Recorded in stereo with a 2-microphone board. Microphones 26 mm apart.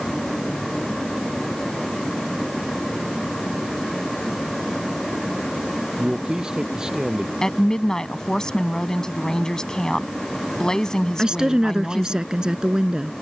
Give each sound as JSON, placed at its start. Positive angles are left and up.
{"t": 6.0, "sound": "a man speaking", "side_deg": -35}
{"t": 7.4, "sound": "a woman speaking", "side_deg": 30}
{"t": 11.2, "sound": "a woman speaking", "side_deg": -35}